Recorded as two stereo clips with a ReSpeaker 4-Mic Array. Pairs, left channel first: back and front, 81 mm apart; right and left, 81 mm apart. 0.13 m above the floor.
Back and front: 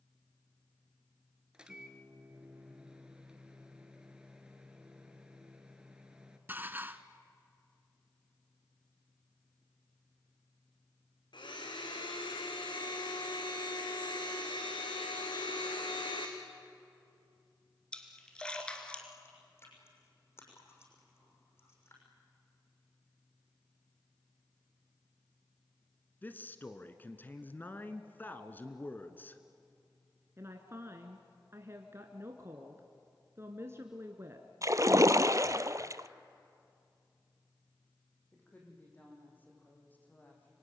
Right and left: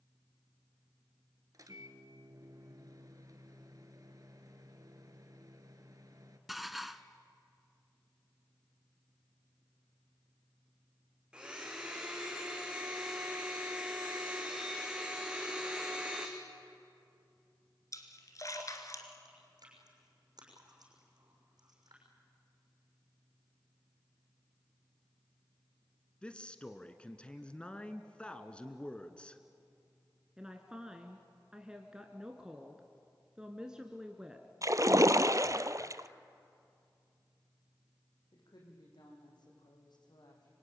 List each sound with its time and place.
1.5 s a microwave: 75° left, 2 m
6.5 s dishes clattering: 5° left, 0.9 m
11.3 s a blender: 170° left, 3.5 m
17.9 s a splash: 105° right, 2 m
19.2 s chewing: 125° left, 6.5 m
26.2 s a man speaking: 150° right, 1.5 m
30.4 s a woman speaking: 15° left, 1.5 m
34.6 s a splash: 45° left, 0.6 m
38.3 s a woman speaking: 110° right, 6.5 m